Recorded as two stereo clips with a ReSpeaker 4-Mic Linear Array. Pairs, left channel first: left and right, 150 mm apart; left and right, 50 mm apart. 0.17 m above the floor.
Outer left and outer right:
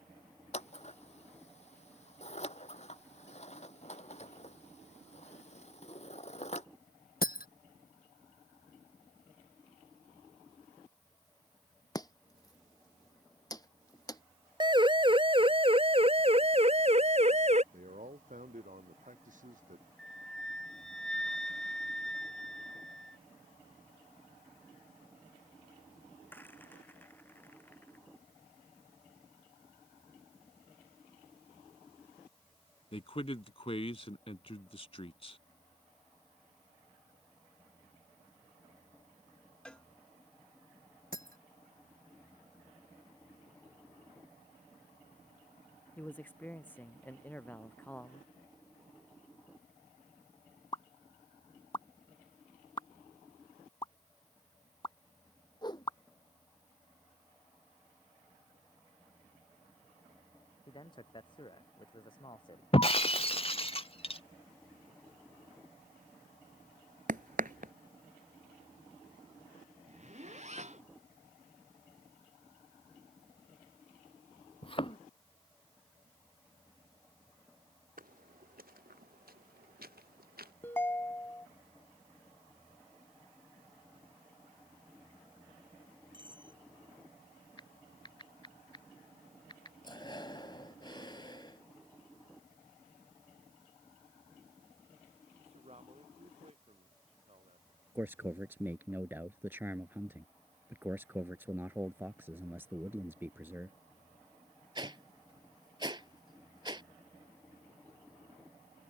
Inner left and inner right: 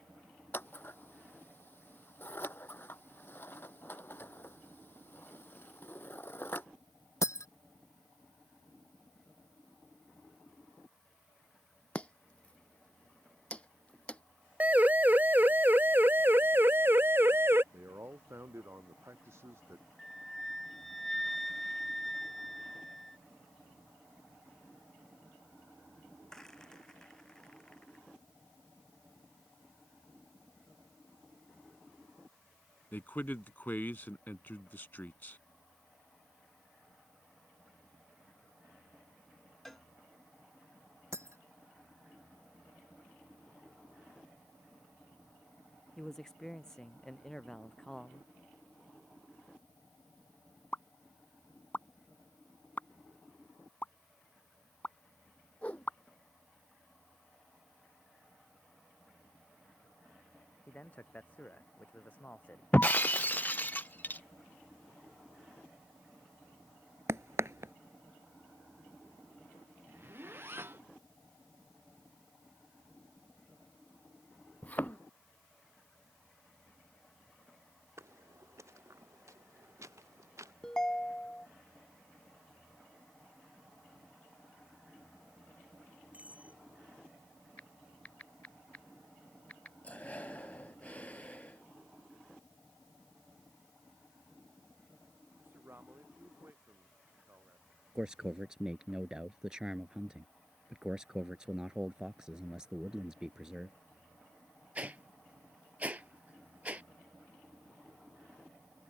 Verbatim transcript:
Founded on the practices that they quitted the quays and entered the streets. He was experiencing an interval of calm. He then took Betsura, which was a small city. Gorse coverts make, no doubt, the charm of hunting, but gorse coverts will not hold foxes unless the woodlands be preserved.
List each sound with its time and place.
0.5 s scissors: 45° left (ahead or behind)
7.2 s breaking glass: 75° left (ahead or behind)
11.9 s chopping: 25° left (ahead or behind)
14.6 s a siren: 30° right (ahead or behind); by 17.6 s 45° right (ahead or behind)
17.7 s a man speaking: 60° right (ahead or behind)
20.0 s a flute: 5° left (ahead or behind)
26.3 s a rattle: 10° left (ahead or behind)
32.9 s a man speaking: 40° left (ahead or behind)
39.6 s a cowbell: 5° left (ahead or behind)
41.1 s breaking glass: 70° right (ahead or behind)
46.0 s a man speaking: 10° left (ahead or behind)
50.7 s a pop: 35° left (ahead or behind)
55.6 s a whoosh: 30° left (ahead or behind)
60.7 s a man speaking: 35° left (ahead or behind)
62.7 s breaking glass: 40° left (ahead or behind)
67.1 s a crack: 65° right (ahead or behind)
69.9 s a zipper: 50° right (ahead or behind)
74.6 s a thud: 35° left (ahead or behind)
78.0 s footsteps: 65° right (ahead or behind); by 80.5 s 90° right
80.6 s a ringtone: 15° left (ahead or behind)
86.1 s a chime: 30° right (ahead or behind)
87.6 s typing on a keyboard: 30° left (ahead or behind)
89.8 s breathing: 30° left (ahead or behind)
95.4 s a man speaking: 45° right (ahead or behind)
98.0 s a man speaking: 15° right (ahead or behind)
104.8 s a whoosh: 30° right (ahead or behind)